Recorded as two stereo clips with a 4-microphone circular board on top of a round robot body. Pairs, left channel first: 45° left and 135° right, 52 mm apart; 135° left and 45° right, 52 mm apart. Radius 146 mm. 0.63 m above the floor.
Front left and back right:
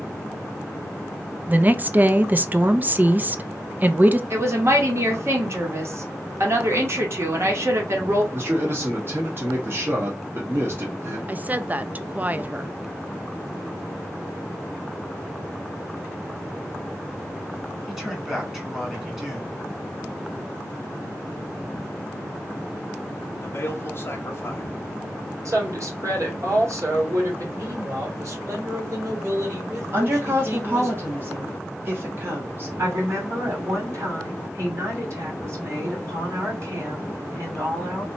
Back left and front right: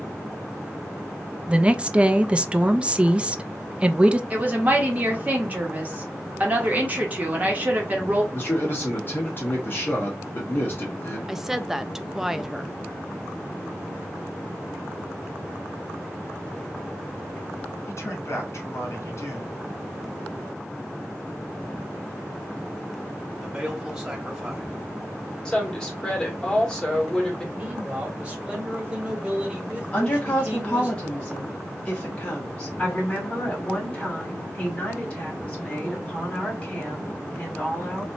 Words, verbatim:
The next day the storm ceased, and we did. It was a mighty near thing, Jervis. Another inch or two, and I should have been rolled. Mister Edison attempted to make the shot, but missed it. I said that to quiet her. He turned back to Ronnie-Doo. A baleful sacrifice. Some discredit also would have been meanwhile the splendor of the nobility with under cosmopolitanism, if it comes. I remember at one time a night attack was made upon our camp and all our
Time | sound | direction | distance
1.5 | a woman speaking | 100° right | 0.6 m
4.3 | a woman speaking | 105° right | 1.4 m
8.3 | a man speaking | 175° right | 1.3 m
11.3 | a woman speaking | 120° right | 0.5 m
17.9 | a man speaking | 145° left | 2 m
23.4 | a man speaking | 35° left | 1.2 m
25.4 | a woman speaking | 150° right | 2.0 m
27.5 | a man speaking | 115° right | 1.7 m
29.9 | a woman speaking | 160° right | 1.5 m
32.8 | a woman speaking | 160° right | 2 m